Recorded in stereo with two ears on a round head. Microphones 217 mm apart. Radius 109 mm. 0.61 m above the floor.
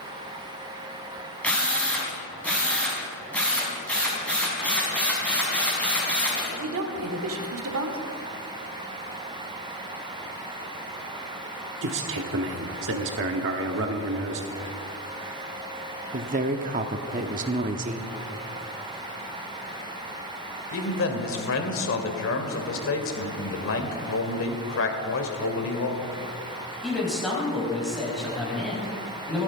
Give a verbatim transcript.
Just take them in, said Miss Berengaria, rubbing her nose. The very carpet bed was noisy. Even then, his friends saw the germs of the statesman in the lank, lonely, cracked voice told him all. Even Stumble said she'll have an end.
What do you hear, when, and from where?
1.4 s a drill: 5° left (ahead or behind), 4.5 m
6.5 s a woman speaking: 60° right (ahead or behind), 1.9 m
11.8 s a man speaking: 55° right (ahead or behind), 1.2 m
16.1 s a woman speaking: 35° right (ahead or behind), 0.9 m
20.7 s a man speaking: 55° left (ahead or behind), 2.5 m
26.8 s a man speaking: centre (ahead or behind), 5 m